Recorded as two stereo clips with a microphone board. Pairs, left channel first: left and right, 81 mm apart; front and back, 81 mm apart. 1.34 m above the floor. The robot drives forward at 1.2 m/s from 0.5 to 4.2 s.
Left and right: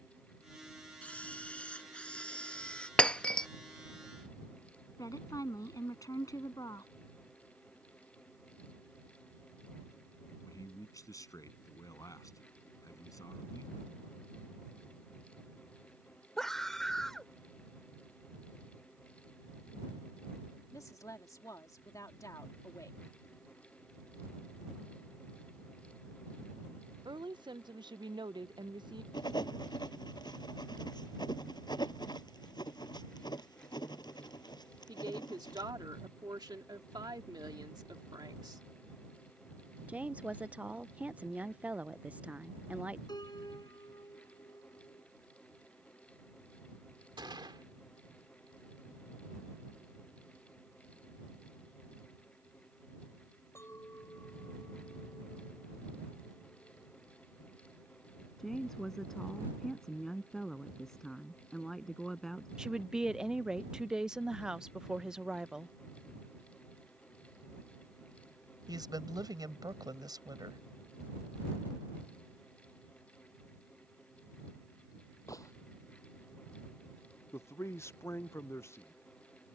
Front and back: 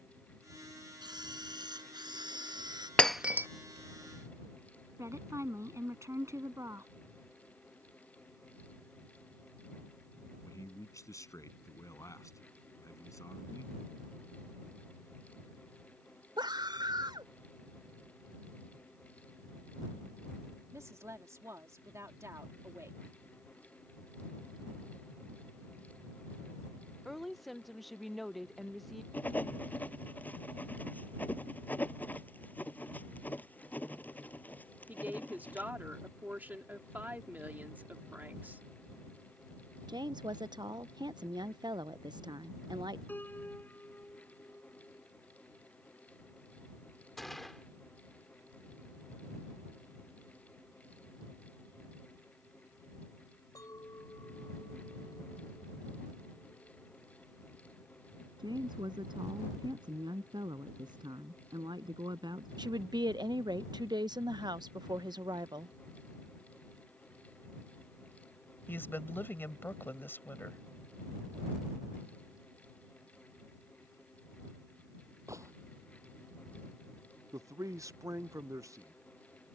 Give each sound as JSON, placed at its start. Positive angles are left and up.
{"t": 1.0, "sound": "a camera shutter", "azimuth_deg": 160}
{"t": 3.0, "sound": "breaking glass", "azimuth_deg": 40}
{"t": 5.0, "sound": "a woman speaking", "azimuth_deg": 130}
{"t": 10.4, "sound": "a man speaking", "azimuth_deg": 45}
{"t": 16.4, "sound": "a scream", "azimuth_deg": 175}
{"t": 20.7, "sound": "a woman speaking", "azimuth_deg": 130}
{"t": 27.1, "sound": "a woman speaking", "azimuth_deg": -90}
{"t": 29.1, "sound": "writing", "azimuth_deg": 65}
{"t": 34.9, "sound": "a woman speaking", "azimuth_deg": -115}
{"t": 39.9, "sound": "a woman speaking", "azimuth_deg": -165}
{"t": 43.1, "sound": "a piano", "azimuth_deg": 65}
{"t": 47.2, "sound": "a gunshot", "azimuth_deg": -85}
{"t": 53.5, "sound": "a clink", "azimuth_deg": 35}
{"t": 58.4, "sound": "a woman speaking", "azimuth_deg": 175}
{"t": 62.6, "sound": "a woman speaking", "azimuth_deg": -170}
{"t": 68.7, "sound": "a woman speaking", "azimuth_deg": -60}
{"t": 75.3, "sound": "a gunshot", "azimuth_deg": 135}
{"t": 77.3, "sound": "a man speaking", "azimuth_deg": 140}